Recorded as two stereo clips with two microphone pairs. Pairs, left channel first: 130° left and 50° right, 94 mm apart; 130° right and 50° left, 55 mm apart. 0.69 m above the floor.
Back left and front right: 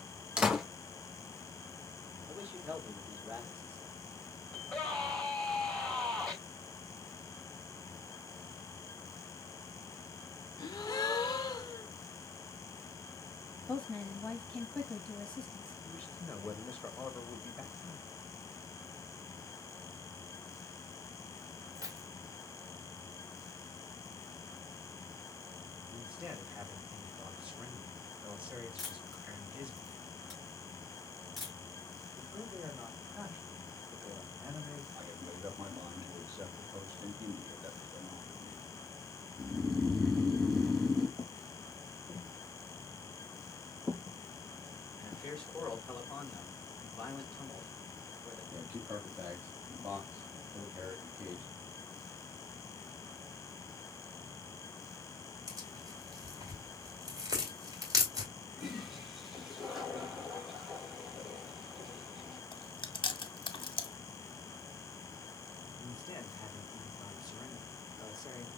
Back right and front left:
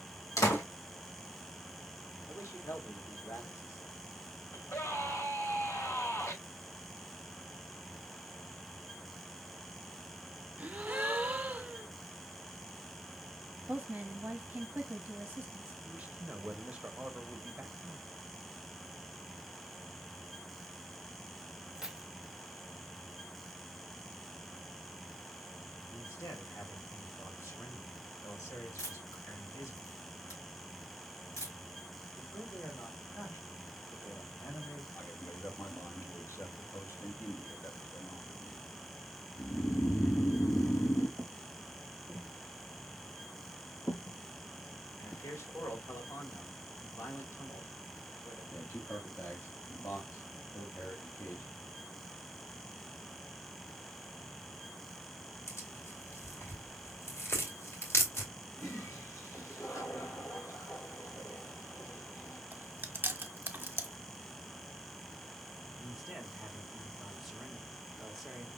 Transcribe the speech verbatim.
wish you'd help me with these rabbits. Both man and wife came quickly to her assistance. We wished to know whether Mister Arbor would be back home. Instead of having King Frog surrender, Belisarius was preparing his meal. Although they are not passionate, but they are animated. I have made up my mind to accept the post in India that has been offered me. And a fierce quarrel fell upon them, and violent tumult. They had two carpet bags, a box, a little parrot, and a cage. Instead of having King Frog surrender, Belisarius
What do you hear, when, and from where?
0.4 s a door slam: 125° right, 2 m
2.3 s a man speaking: 120° right, 3 m
4.5 s a scream: 150° right, 5 m
10.6 s a gasp: 105° left, 0.6 m
13.7 s a woman speaking: 80° left, 1.1 m
15.8 s a man speaking: 85° left, 0.8 m
21.8 s keys jangling: 20° right, 0.6 m
25.9 s a man speaking: 125° right, 3 m
28.8 s a camera shutter: 140° right, 3.5 m
32.2 s a man speaking: 120° right, 3 m
34.9 s a man speaking: 100° right, 2 m
39.4 s snoring: 140° right, 0.8 m
41.2 s footsteps: 105° left, 1.1 m; by 45.8 s 110° right, 3 m
45.0 s a man speaking: 150° right, 3.5 m
48.5 s a man speaking: 110° right, 1.4 m
55.5 s tearing paper: 100° right, 2.5 m
58.6 s a toilet flushing: 140° right, 2.5 m
62.5 s chewing: 100° left, 1.0 m
65.8 s a man speaking: 140° left, 1.4 m